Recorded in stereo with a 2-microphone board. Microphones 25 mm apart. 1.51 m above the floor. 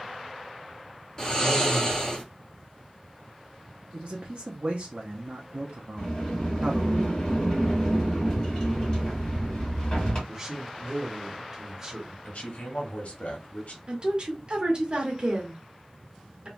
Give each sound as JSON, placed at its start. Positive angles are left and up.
{"t": 1.2, "sound": "snoring", "side_deg": 25, "distance_m": 1.3}
{"t": 3.9, "sound": "a man speaking", "side_deg": -50, "distance_m": 0.5}
{"t": 6.0, "sound": "a sliding door", "side_deg": 35, "distance_m": 1.8}
{"t": 10.3, "sound": "a man speaking", "side_deg": -15, "distance_m": 1.1}
{"t": 12.2, "sound": "a man speaking", "side_deg": 70, "distance_m": 1.0}
{"t": 13.9, "sound": "a woman speaking", "side_deg": -35, "distance_m": 1.3}